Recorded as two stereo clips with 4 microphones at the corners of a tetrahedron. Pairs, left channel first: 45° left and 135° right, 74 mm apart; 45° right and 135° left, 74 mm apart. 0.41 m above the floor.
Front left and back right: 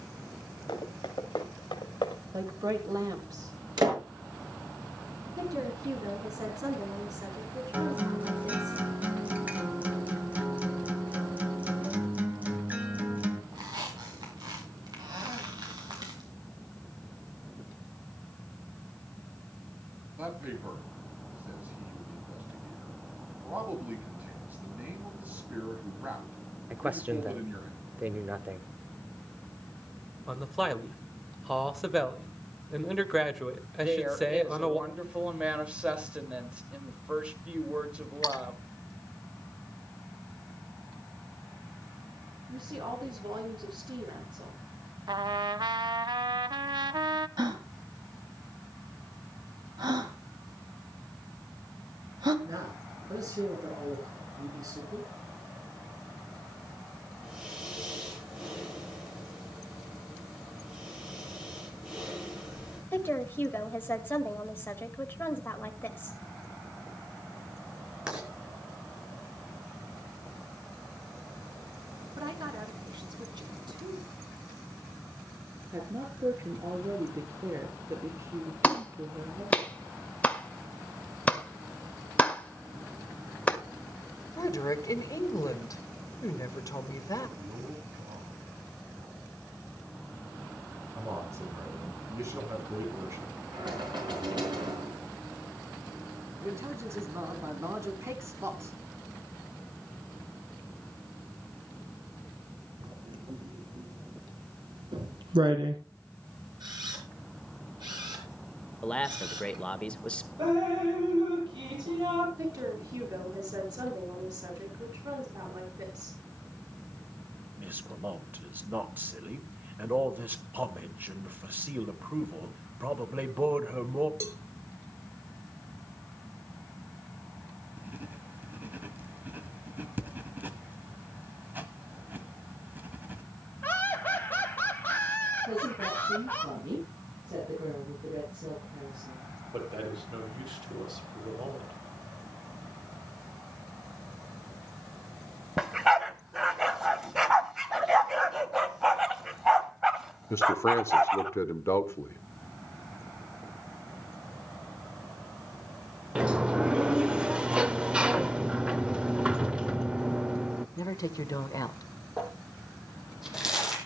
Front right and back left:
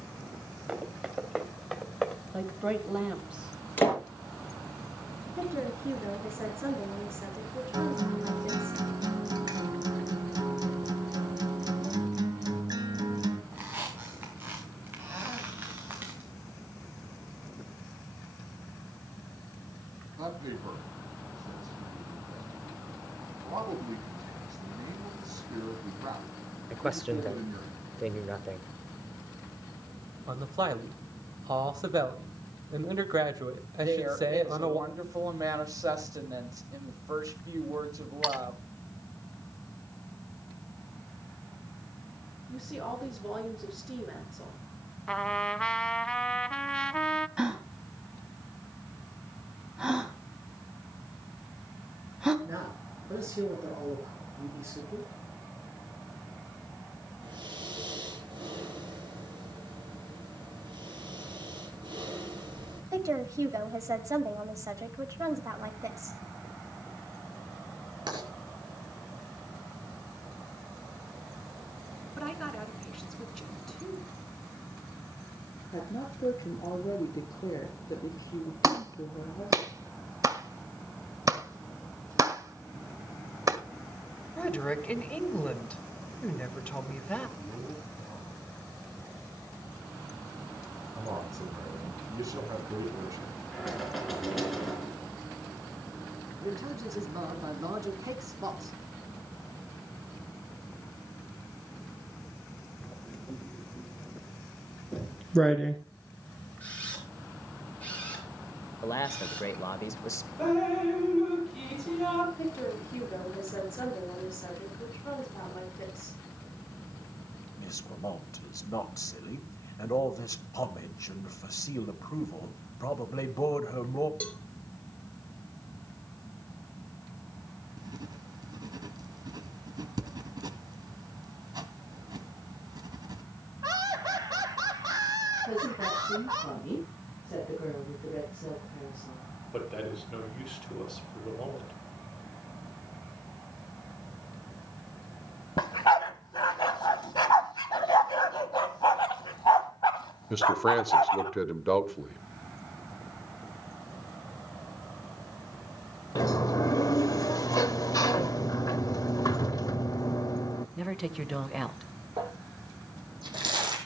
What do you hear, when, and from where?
0.7 s running footsteps: 60° left, 3.5 m; by 2.2 s 45° left, 2 m
2.3 s a woman speaking: 150° right, 2 m
3.8 s a door slam: 110° right, 5 m
5.4 s a woman speaking: 170° right, 5 m
7.7 s a guitar: 155° left, 1.7 m
13.5 s a squeak: 160° right, 4.5 m
20.2 s a man speaking: 160° left, 3 m
26.7 s a man speaking: 150° right, 0.8 m
30.3 s a man speaking: 140° left, 1.5 m
33.8 s a woman speaking: 155° left, 2 m
38.2 s a splash: 60° left, 2.5 m
42.5 s a woman speaking: 135° right, 6 m
45.1 s a trumpet: 125° right, 0.5 m
47.4 s a gasp: 145° right, 2.5 m
52.5 s a man speaking: 170° right, 5.5 m
57.2 s breathing: 150° left, 9.5 m
62.9 s a woman speaking: 100° left, 2 m
68.1 s writing: 150° left, 5.5 m
72.2 s a woman speaking: 130° right, 4 m
75.7 s a woman speaking: 85° right, 6 m
78.6 s a clap: 115° left, 1.7 m
84.4 s a woman speaking: 25° left, 1.9 m
87.4 s a man speaking: 130° right, 4.5 m
91.0 s a man speaking: 175° left, 5.5 m
93.5 s knocking: 135° right, 5 m
96.4 s a man speaking: 175° left, 3.5 m
102.8 s writing: 125° right, 2.5 m
106.6 s a camera shutter: 115° right, 5 m
108.8 s a man speaking: 25° right, 1.2 m
110.4 s dripping: 130° right, 8.5 m
112.4 s a woman speaking: 100° right, 9 m
117.6 s a man speaking: 75° right, 1.5 m
124.2 s a cowbell: 105° right, 0.9 m
127.8 s writing: 160° left, 1.4 m
133.6 s laughter: 110° left, 2.5 m
135.4 s a woman speaking: 115° right, 10 m
139.5 s a man speaking: 125° right, 8 m
145.6 s a dog barking: 50° right, 1.0 m
150.3 s a man speaking: 45° left, 1.1 m
156.2 s a sliding door: 60° right, 0.6 m
160.8 s a man speaking: 45° left, 1.3 m
162.2 s crumpling: 145° left, 4.5 m